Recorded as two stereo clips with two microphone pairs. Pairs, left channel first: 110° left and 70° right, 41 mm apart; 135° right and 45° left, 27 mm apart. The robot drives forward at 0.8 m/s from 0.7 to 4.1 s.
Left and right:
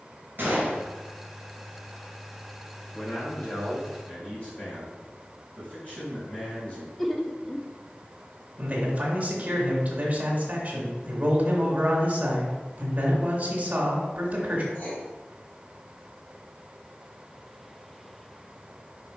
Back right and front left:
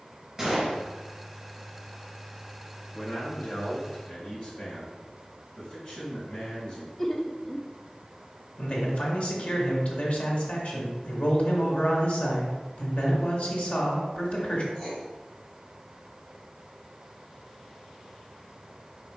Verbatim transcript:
When Adam yelled at Eve's fan, the fiction that man is When they had finally secured him to their satisfaction, they rolled him over on his side, and then it was he saw Bertha Kircher.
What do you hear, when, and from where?
0.4 s a gunshot: 25° right, 3 m
2.9 s a man speaking: 160° left, 2.5 m; by 6.9 s 165° left, 3.5 m
7.0 s laughter: 175° right, 0.7 m
8.6 s a man speaking: 125° right, 1.9 m
14.7 s writing: 155° left, 3 m